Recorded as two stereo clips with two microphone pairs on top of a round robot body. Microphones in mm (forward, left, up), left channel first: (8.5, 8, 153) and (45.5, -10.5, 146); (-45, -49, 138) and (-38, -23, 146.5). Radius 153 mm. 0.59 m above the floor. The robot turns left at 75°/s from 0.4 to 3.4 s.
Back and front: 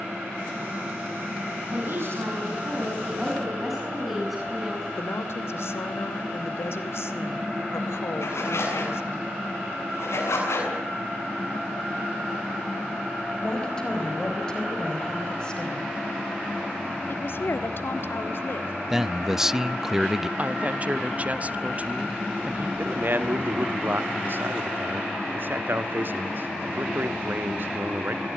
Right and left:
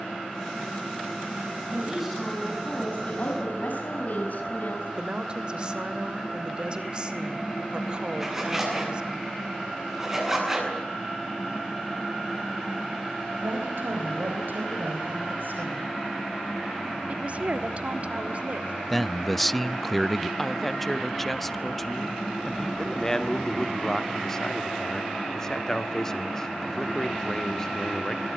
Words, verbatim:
In each town or place, the open western leads promote The mountains of Sinai and the desert of Sin are called Azaz. Write to Toby what you take away from that story. It was here that Tom Towers lived. Then the scene cleared again. I ventured a jest or two. Then the man moved the wooden block to the side of the fire and sat down facing us. The flickering flames glowed right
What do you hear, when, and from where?
1.7 s a woman speaking: 10° left, 6 m; by 4.8 s 115° right, 6 m
5.0 s a woman speaking: 135° left, 3 m
8.2 s a zipper: 150° left, 8 m
13.4 s a woman speaking: 80° left, 4.5 m
17.1 s a woman speaking: 120° left, 1.8 m
18.9 s a man speaking: 75° right, 0.6 m
20.4 s a woman speaking: 45° right, 1.6 m
22.8 s a man speaking: 45° right, 1.9 m